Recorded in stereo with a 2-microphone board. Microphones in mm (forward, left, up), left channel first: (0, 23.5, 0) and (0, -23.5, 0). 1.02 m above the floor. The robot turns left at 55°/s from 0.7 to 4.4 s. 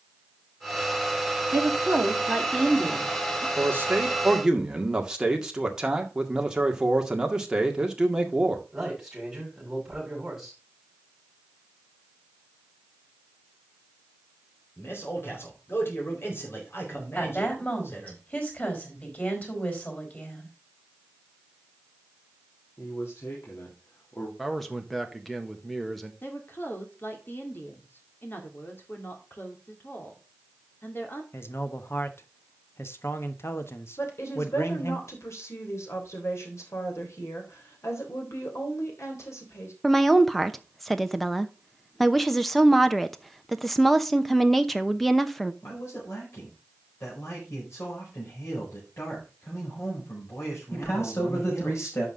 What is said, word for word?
It was close, like the Indians. For a state or union of states to attack with military force another state is to make war. Right, stranger, and we'll put up your horse. Miss Oldcastle, go to your room instantly. I command you. At that moment, his cousin began to whistle again. He was taken, or ours went back again with mirrors, and they were clothed like the Indians. In other words, were not clothed at all. And their un- his noble heart, his strong intelligence. But it is would better bring not him... to pursue these observations farther here, as it would be only anticipated. For my own part, said Isabella, my wishes are so moderate that the smallest income in nature would be enough for... Why was it lacking? That light he had so often hailed at dark, coming home from boyish... He passed over the three steps.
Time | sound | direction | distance
1.5 | a woman speaking | 110° right | 1.9 m
3.6 | a man speaking | 120° right | 1.9 m
8.7 | a man speaking | 10° right (ahead or behind) | 6 m
14.8 | a man speaking | 60° left (ahead or behind) | 4.5 m
17.1 | a woman speaking | 40° left (ahead or behind) | 4.5 m
22.8 | a man speaking | 75° left (ahead or behind) | 2.5 m
24.4 | a man speaking | centre (ahead or behind) | 1.4 m
26.2 | a woman speaking | 50° left (ahead or behind) | 2.5 m
31.3 | a man speaking | 60° left (ahead or behind) | 1.1 m
34.0 | a woman speaking | 90° left | 3.5 m
39.8 | a woman speaking | 5° left (ahead or behind) | 0.8 m
45.6 | a man speaking | 80° left | 4.5 m
50.7 | a man speaking | 85° left | 5.5 m